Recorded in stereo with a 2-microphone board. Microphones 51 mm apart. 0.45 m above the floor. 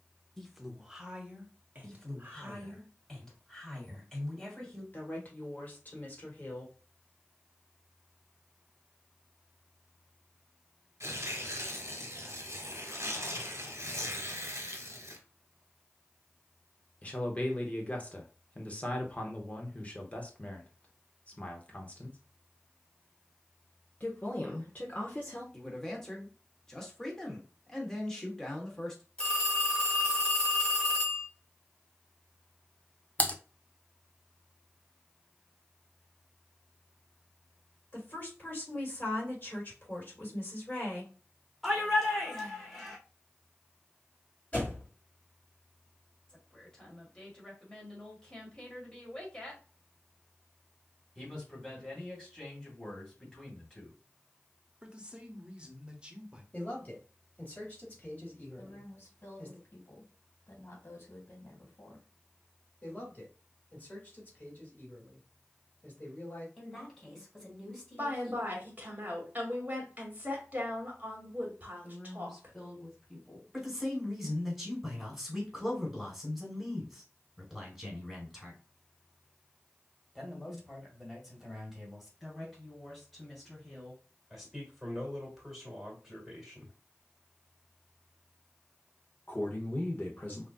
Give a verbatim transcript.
He flew higher and he flew higher. higher and higher. And whenever he direct yours to Mister Hill, I shall obey Lady Augusta and decide upon the one who shall best merit it, smiled Constance. Duke William took off his helmet. He would have answered, just free them, and then shoot down the first. The first person we saw in the church porch was Missus Ray. Are you ready? It's a queer time of day to recommend an old campaigner to be awake at. He must prevent any exchange of words between the two. For the same reason that you might. They loved it and searched its pages eagerly. The room was filled with people, but not those who had been there before. They loved it and searched its pages eagerly, as they realized. In that case was a new Steve. By and by he came out, and we went and sat down on the woodpile to talk. The room was filled with people. For the same reason that you bite off sweet clover blossoms and leaves, replied Jenny Wren tart. Then the most part of the knights of the Round Table direct yours to Mister Hill. I speak from no little personal observation. Accordingly, they presently.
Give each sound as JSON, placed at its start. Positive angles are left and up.
{"t": 0.4, "sound": "a woman speaking", "side_deg": 5, "distance_m": 0.9}
{"t": 1.8, "sound": "a woman speaking", "side_deg": 15, "distance_m": 2.0}
{"t": 4.9, "sound": "a woman speaking", "side_deg": 35, "distance_m": 1.7}
{"t": 11.0, "sound": "tearing paper", "side_deg": -65, "distance_m": 1.0}
{"t": 17.0, "sound": "a man speaking", "side_deg": 25, "distance_m": 1.0}
{"t": 24.0, "sound": "a woman speaking", "side_deg": 30, "distance_m": 0.9}
{"t": 25.5, "sound": "a man speaking", "side_deg": 10, "distance_m": 1.3}
{"t": 29.2, "sound": "a phone ringing", "side_deg": 20, "distance_m": 2.5}
{"t": 33.2, "sound": "typing on a keyboard", "side_deg": 30, "distance_m": 0.5}
{"t": 37.9, "sound": "a woman speaking", "side_deg": 35, "distance_m": 2.5}
{"t": 41.6, "sound": "a shout", "side_deg": 5, "distance_m": 1.7}
{"t": 44.5, "sound": "a door slam", "side_deg": 30, "distance_m": 3.0}
{"t": 46.3, "sound": "a woman speaking", "side_deg": 15, "distance_m": 2.0}
{"t": 51.1, "sound": "a man speaking", "side_deg": 15, "distance_m": 2.5}
{"t": 54.8, "sound": "a man speaking", "side_deg": -20, "distance_m": 0.9}
{"t": 56.5, "sound": "a man speaking", "side_deg": 30, "distance_m": 2.5}
{"t": 58.6, "sound": "a woman speaking", "side_deg": 50, "distance_m": 2.5}
{"t": 62.8, "sound": "a man speaking", "side_deg": 30, "distance_m": 2.5}
{"t": 66.6, "sound": "a woman speaking", "side_deg": 10, "distance_m": 2.5}
{"t": 68.0, "sound": "a woman speaking", "side_deg": -35, "distance_m": 1.7}
{"t": 71.8, "sound": "a woman speaking", "side_deg": 5, "distance_m": 2.5}
{"t": 73.5, "sound": "a man speaking", "side_deg": 0, "distance_m": 2.5}
{"t": 80.2, "sound": "a man speaking", "side_deg": 0, "distance_m": 2.0}
{"t": 82.2, "sound": "a woman speaking", "side_deg": 0, "distance_m": 3.0}
{"t": 84.3, "sound": "a man speaking", "side_deg": -5, "distance_m": 2.0}
{"t": 89.3, "sound": "a man speaking", "side_deg": 30, "distance_m": 1.1}